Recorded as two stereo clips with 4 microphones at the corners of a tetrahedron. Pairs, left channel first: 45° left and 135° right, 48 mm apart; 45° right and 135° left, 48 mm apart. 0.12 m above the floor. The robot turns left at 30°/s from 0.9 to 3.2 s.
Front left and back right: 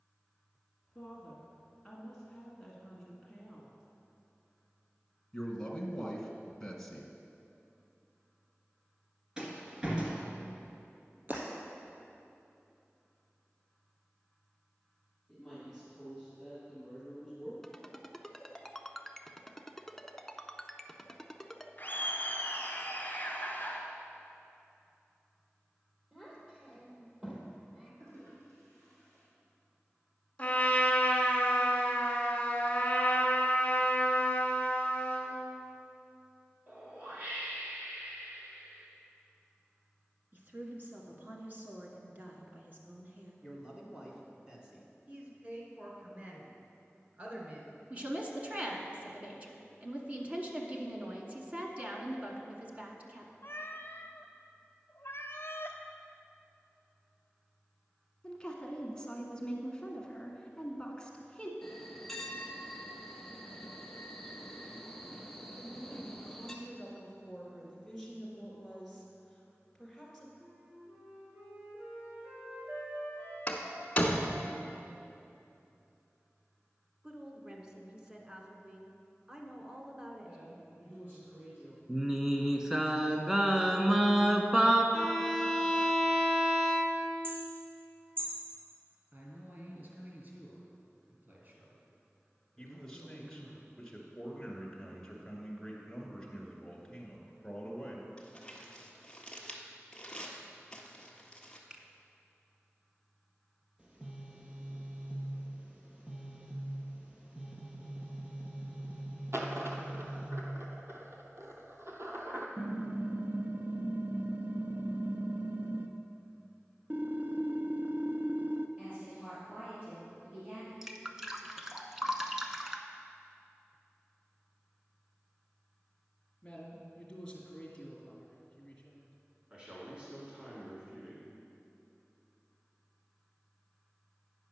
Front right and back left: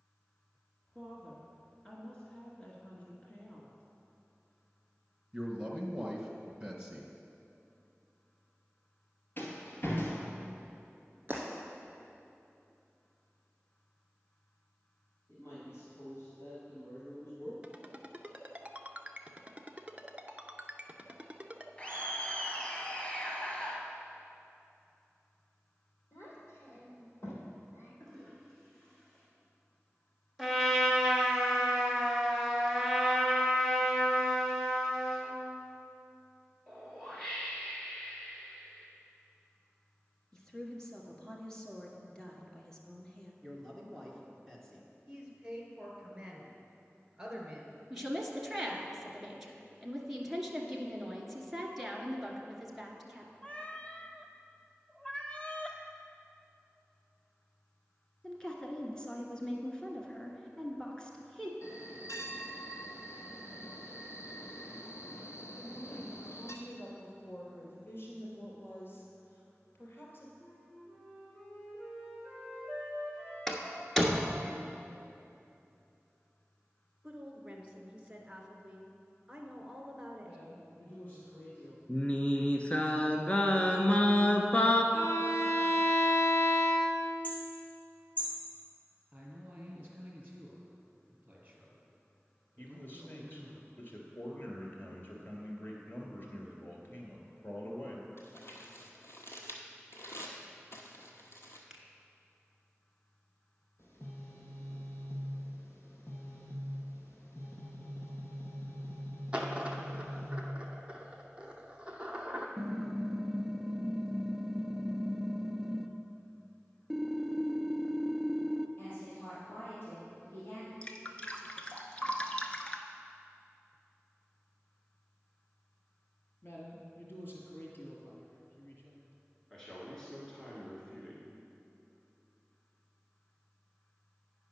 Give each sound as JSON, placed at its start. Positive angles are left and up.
{"t": 0.9, "sound": "a woman speaking", "azimuth_deg": 10, "distance_m": 1.3}
{"t": 5.3, "sound": "a man speaking", "azimuth_deg": 110, "distance_m": 1.1}
{"t": 9.4, "sound": "a rattle", "azimuth_deg": -70, "distance_m": 1.7}
{"t": 11.3, "sound": "breaking glass", "azimuth_deg": 180, "distance_m": 2.0}
{"t": 15.3, "sound": "a woman speaking", "azimuth_deg": -50, "distance_m": 3.0}
{"t": 17.6, "sound": "a ringtone", "azimuth_deg": 120, "distance_m": 0.5}
{"t": 21.8, "sound": "laughter", "azimuth_deg": 10, "distance_m": 1.5}
{"t": 26.1, "sound": "a child speaking", "azimuth_deg": -65, "distance_m": 3.0}
{"t": 28.0, "sound": "a toilet flushing", "azimuth_deg": -125, "distance_m": 3.0}
{"t": 30.4, "sound": "a trumpet", "azimuth_deg": 35, "distance_m": 1.4}
{"t": 36.7, "sound": "a whoosh", "azimuth_deg": -120, "distance_m": 2.0}
{"t": 40.3, "sound": "a woman speaking", "azimuth_deg": -115, "distance_m": 1.4}
{"t": 43.4, "sound": "a man speaking", "azimuth_deg": -120, "distance_m": 1.5}
{"t": 45.1, "sound": "a man speaking", "azimuth_deg": -160, "distance_m": 1.7}
{"t": 47.9, "sound": "a woman speaking", "azimuth_deg": -140, "distance_m": 1.2}
{"t": 53.4, "sound": "a cat meowing", "azimuth_deg": 15, "distance_m": 0.8}
{"t": 58.2, "sound": "a woman speaking", "azimuth_deg": -5, "distance_m": 1.1}
{"t": 61.6, "sound": "a bell", "azimuth_deg": -40, "distance_m": 1.0}
{"t": 65.5, "sound": "a woman speaking", "azimuth_deg": -50, "distance_m": 2.0}
{"t": 70.4, "sound": "a flute", "azimuth_deg": -120, "distance_m": 3.0}
{"t": 73.5, "sound": "a door slam", "azimuth_deg": 30, "distance_m": 0.9}
{"t": 77.0, "sound": "a woman speaking", "azimuth_deg": 180, "distance_m": 1.1}
{"t": 80.2, "sound": "a man speaking", "azimuth_deg": -100, "distance_m": 2.5}
{"t": 81.9, "sound": "singing", "azimuth_deg": -70, "distance_m": 0.7}
{"t": 84.9, "sound": "a violin", "azimuth_deg": -35, "distance_m": 0.9}
{"t": 87.2, "sound": "hammering", "azimuth_deg": -100, "distance_m": 2.5}
{"t": 89.1, "sound": "a man speaking", "azimuth_deg": -170, "distance_m": 2.5}
{"t": 92.6, "sound": "a man speaking", "azimuth_deg": -35, "distance_m": 1.8}
{"t": 98.2, "sound": "crumpling", "azimuth_deg": -25, "distance_m": 1.0}
{"t": 101.7, "sound": "a finger snap", "azimuth_deg": -155, "distance_m": 0.9}
{"t": 103.8, "sound": "a phone buzzing", "azimuth_deg": -70, "distance_m": 1.6}
{"t": 109.3, "sound": "a dropped coin", "azimuth_deg": -160, "distance_m": 0.9}
{"t": 112.6, "sound": "typing on a keyboard", "azimuth_deg": -135, "distance_m": 0.5}
{"t": 118.8, "sound": "a woman speaking", "azimuth_deg": -80, "distance_m": 3.0}
{"t": 120.8, "sound": "dripping", "azimuth_deg": -65, "distance_m": 0.7}
{"t": 126.4, "sound": "a man speaking", "azimuth_deg": -25, "distance_m": 1.9}
{"t": 129.5, "sound": "a man speaking", "azimuth_deg": -110, "distance_m": 1.6}